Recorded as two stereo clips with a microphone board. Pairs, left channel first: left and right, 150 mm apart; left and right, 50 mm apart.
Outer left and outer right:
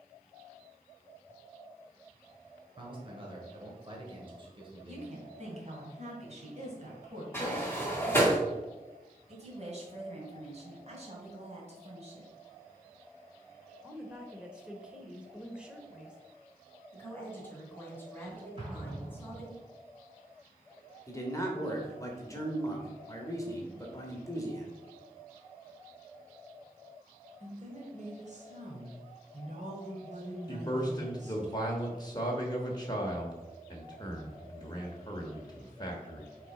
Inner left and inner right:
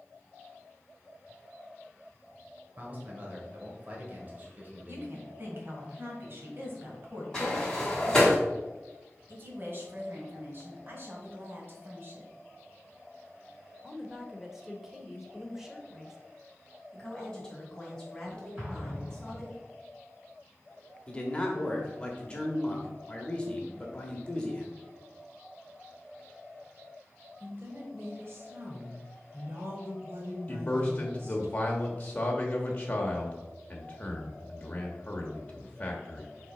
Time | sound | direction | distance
2.8 | a man speaking | 35° right (ahead or behind) | 1.4 m
4.9 | a woman speaking | 45° right (ahead or behind) | 2.0 m
7.3 | a sliding door | 15° left (ahead or behind) | 2.5 m
9.3 | a woman speaking | 45° right (ahead or behind) | 2.5 m
13.8 | a woman speaking | 5° right (ahead or behind) | 1.0 m
16.9 | a woman speaking | 15° left (ahead or behind) | 2.5 m
18.6 | an explosion | 35° right (ahead or behind) | 2.5 m
21.1 | a man speaking | 20° left (ahead or behind) | 1.4 m
27.4 | a woman speaking | 50° right (ahead or behind) | 1.6 m
30.5 | a man speaking | 25° left (ahead or behind) | 0.9 m